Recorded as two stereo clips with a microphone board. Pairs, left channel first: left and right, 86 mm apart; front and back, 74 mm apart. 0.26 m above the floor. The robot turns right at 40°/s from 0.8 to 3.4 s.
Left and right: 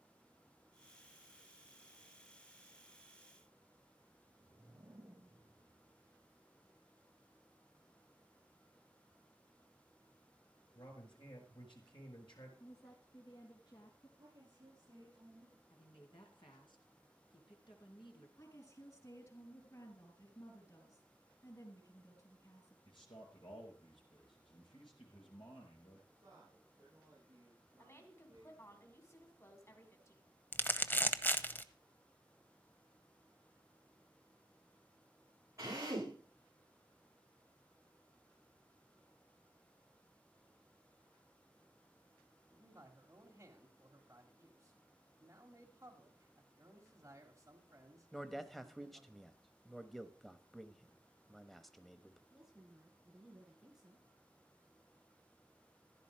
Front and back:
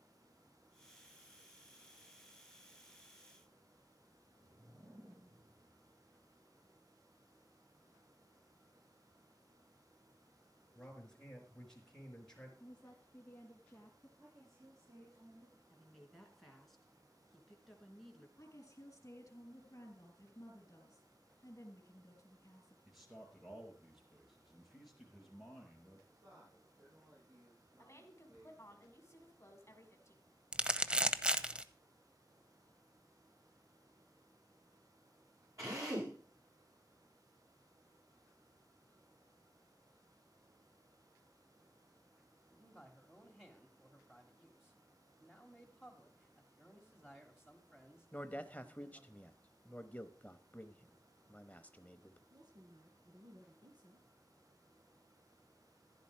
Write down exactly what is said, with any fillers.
Robin's aunt, when she came and tried... Is that to be the end of Jack? I guess he'll stay at home. Having made that fast, he picked up a needler. I guess he'll stay at home with Randolph if Mother does. And then we can go to the castle. He stopped at all of these places and feasted his mind. A man who can put on a new suit of clothes every fifteen. By her own hand for her private use, now made public at the earnest desire of some friends. Nor death hath reached him yet, nor guilt doth bring him, my master made reply. Yes, my lord, but only I think so.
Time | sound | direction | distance
4.1 | a whoosh | 155° right | 5 m
10.7 | a man speaking | 80° left | 4.5 m
12.6 | a woman speaking | 75° left | 2 m
14.2 | a woman speaking | 140° right | 5.5 m
15.7 | a woman speaking | 90° left | 3 m
18.4 | a woman speaking | 45° left | 4 m
22.9 | a man speaking | 90° left | 5.5 m
26.1 | a man speaking | 155° right | 7 m
27.8 | a woman speaking | 40° left | 2 m
30.5 | crumpling | 125° left | 0.7 m
35.6 | a drill | 140° right | 9 m
42.5 | a man speaking | 100° right | 1.7 m
48.1 | a man speaking | 5° left | 0.9 m
52.3 | a woman speaking | 175° right | 3 m